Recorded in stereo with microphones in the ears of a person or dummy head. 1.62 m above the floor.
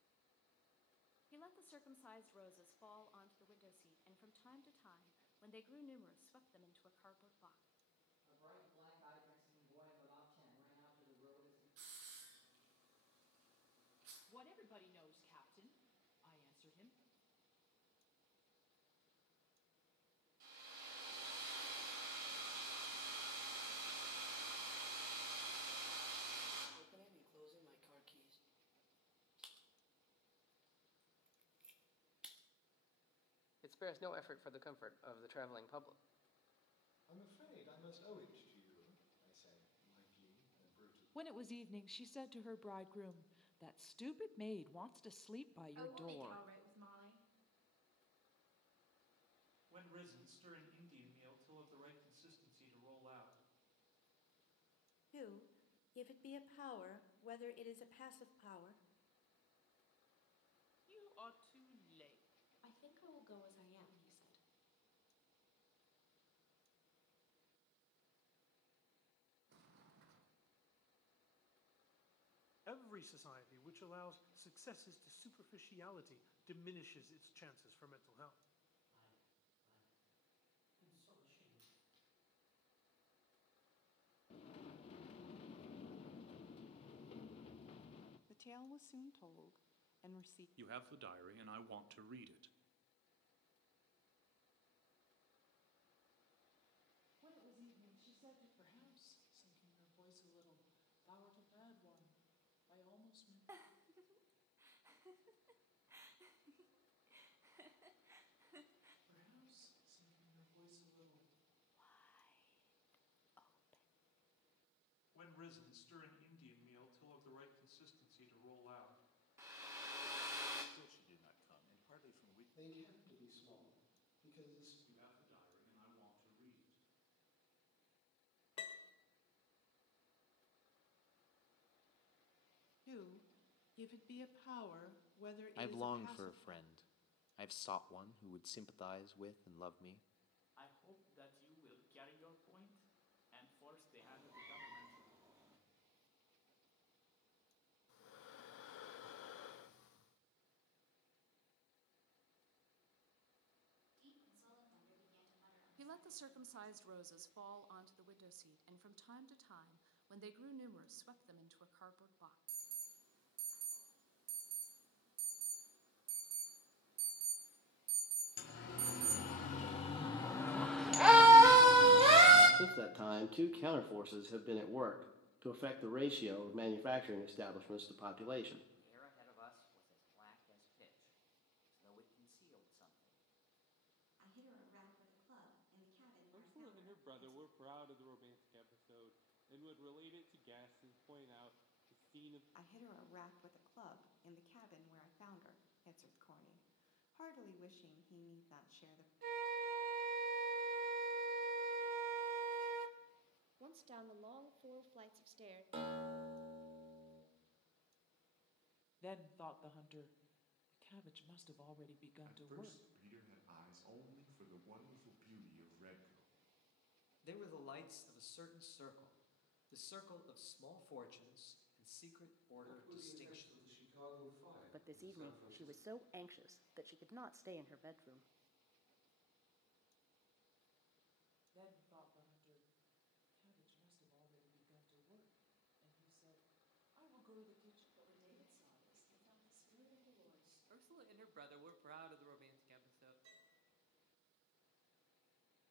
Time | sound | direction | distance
1.3 | a woman speaking | 10° left (ahead or behind) | 0.7 m
8.2 | a man speaking | 35° right (ahead or behind) | 8.5 m
11.8 | a hiss | 75° right (ahead or behind) | 9 m
14.3 | a woman speaking | 15° left (ahead or behind) | 1.4 m
20.4 | a hair dryer | 50° right (ahead or behind) | 4 m
26.8 | keys jangling | 5° right (ahead or behind) | 1.8 m
33.6 | a man speaking | 20° left (ahead or behind) | 0.5 m
37.1 | a man speaking | 35° left (ahead or behind) | 5.5 m
41.1 | a woman speaking | centre (ahead or behind) | 0.5 m
45.8 | a woman speaking | 85° right | 2 m
49.7 | a man speaking | 35° right (ahead or behind) | 3 m
55.1 | a woman speaking | 40° left (ahead or behind) | 0.8 m
60.9 | a woman speaking | 10° left (ahead or behind) | 1.0 m
62.6 | a woman speaking | 70° left (ahead or behind) | 2 m
69.5 | a sliding door | 60° right (ahead or behind) | 1.1 m
72.7 | a man speaking | 15° left (ahead or behind) | 0.7 m
78.9 | a man speaking | 35° right (ahead or behind) | 9 m
81.6 | a dropped coin | 25° right (ahead or behind) | 6 m
84.3 | a sliding door | 35° left (ahead or behind) | 0.7 m
88.3 | a woman speaking | 15° left (ahead or behind) | 0.6 m
90.6 | a man speaking | 60° right (ahead or behind) | 0.7 m
97.2 | a woman speaking | 30° right (ahead or behind) | 2 m
98.6 | a woman speaking | 30° left (ahead or behind) | 3.5 m
103.5 | a giggle | 15° right (ahead or behind) | 0.9 m
109.1 | a woman speaking | 85° right | 5.5 m
111.7 | whispering | 10° left (ahead or behind) | 0.7 m
115.1 | a man speaking | 80° left | 4 m
119.4 | a hair dryer | 15° right (ahead or behind) | 1.5 m
120.7 | a man speaking | 45° left (ahead or behind) | 1.4 m
122.5 | a man speaking | 20° left (ahead or behind) | 6.5 m
124.8 | a man speaking | 45° right (ahead or behind) | 8 m
128.6 | a piano | 35° left (ahead or behind) | 1.0 m
132.9 | a woman speaking | 60° left (ahead or behind) | 1.4 m
135.6 | a man speaking | 30° left (ahead or behind) | 0.5 m
140.6 | a woman speaking | 15° left (ahead or behind) | 2 m
144.0 | a cat meowing | 15° right (ahead or behind) | 1.5 m
147.9 | breathing | 70° left (ahead or behind) | 0.7 m
154.0 | a woman speaking | 85° right | 5.5 m
155.8 | a woman speaking | 70° right (ahead or behind) | 0.7 m
162.5 | an alarm | 75° right (ahead or behind) | 3 m
168.4 | a siren | 60° left (ahead or behind) | 2.5 m
172.6 | a man speaking | 10° right (ahead or behind) | 0.7 m
178.8 | a man speaking | 25° left (ahead or behind) | 2 m
184.2 | a woman speaking | 75° right (ahead or behind) | 3.5 m
186.3 | a man speaking | 20° right (ahead or behind) | 0.6 m
192.6 | a woman speaking | 40° left (ahead or behind) | 1.5 m
199.2 | a flute | 50° right (ahead or behind) | 0.8 m
203.6 | a woman speaking | 35° right (ahead or behind) | 0.9 m
205.7 | a guitar | 25° right (ahead or behind) | 1.9 m
209.0 | a woman speaking | 10° left (ahead or behind) | 1.2 m
212.2 | a man speaking | 45° right (ahead or behind) | 1.7 m
217.2 | a man speaking | 55° left (ahead or behind) | 1.8 m
222.6 | a man speaking | 65° right (ahead or behind) | 7.5 m
224.7 | a woman speaking | 15° right (ahead or behind) | 0.6 m
231.5 | a woman speaking | 25° right (ahead or behind) | 2.5 m
238.0 | a woman speaking | 45° right (ahead or behind) | 4 m
240.7 | a man speaking | 50° right (ahead or behind) | 1.0 m
243.2 | a piano | 90° right | 7.5 m